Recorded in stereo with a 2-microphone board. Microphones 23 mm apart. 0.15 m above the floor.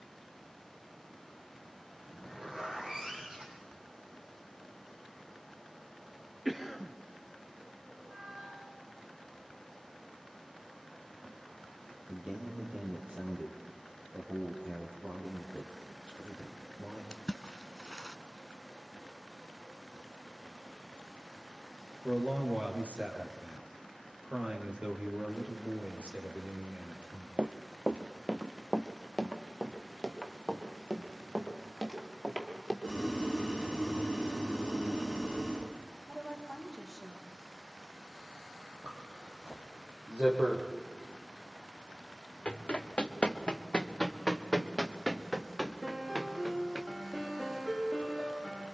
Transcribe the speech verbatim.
Again and again it sounded, the hall carried riding hood, strident, white. For a long while he sat like that, crying as though he were a little boy instead of a young man. How do I find you, Sean? Zipper.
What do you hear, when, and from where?
2.0 s a zipper: 50° right (ahead or behind), 7 m
6.5 s a cough: 10° right (ahead or behind), 2 m
7.9 s a squeak: 85° right, 6.5 m
12.1 s a man speaking: 60° right (ahead or behind), 5 m
17.1 s a splash: 30° left (ahead or behind), 0.6 m
22.0 s a man speaking: 65° right (ahead or behind), 3.5 m
27.4 s running footsteps: 50° right (ahead or behind), 0.7 m; by 32.7 s 5° left (ahead or behind), 4 m
32.8 s boiling: 45° right (ahead or behind), 6 m
36.1 s a woman speaking: 50° right (ahead or behind), 5 m
38.8 s a zipper: 75° right (ahead or behind), 3.5 m
42.5 s running footsteps: 70° left (ahead or behind), 2 m; by 46.8 s 15° right (ahead or behind), 2 m
45.8 s a piano: 20° right (ahead or behind), 8.5 m